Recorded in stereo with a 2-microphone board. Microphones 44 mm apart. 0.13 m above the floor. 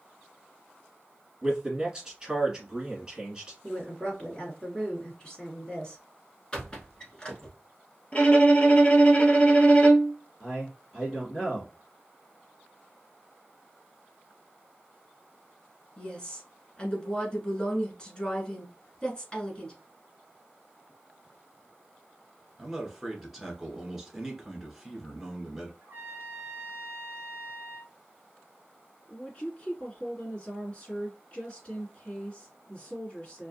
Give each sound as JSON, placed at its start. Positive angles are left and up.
{"t": 1.4, "sound": "a man speaking", "side_deg": -15, "distance_m": 1.6}
{"t": 3.6, "sound": "a woman speaking", "side_deg": 20, "distance_m": 1.7}
{"t": 6.5, "sound": "a squeak", "side_deg": 20, "distance_m": 1.2}
{"t": 8.1, "sound": "a violin", "side_deg": 30, "distance_m": 0.9}
{"t": 10.4, "sound": "a man speaking", "side_deg": 10, "distance_m": 1.7}
{"t": 16.0, "sound": "a woman speaking", "side_deg": 20, "distance_m": 1.2}
{"t": 22.6, "sound": "a man speaking", "side_deg": -5, "distance_m": 1.4}
{"t": 25.8, "sound": "a trumpet", "side_deg": -55, "distance_m": 0.6}
{"t": 29.1, "sound": "a woman speaking", "side_deg": 25, "distance_m": 1.8}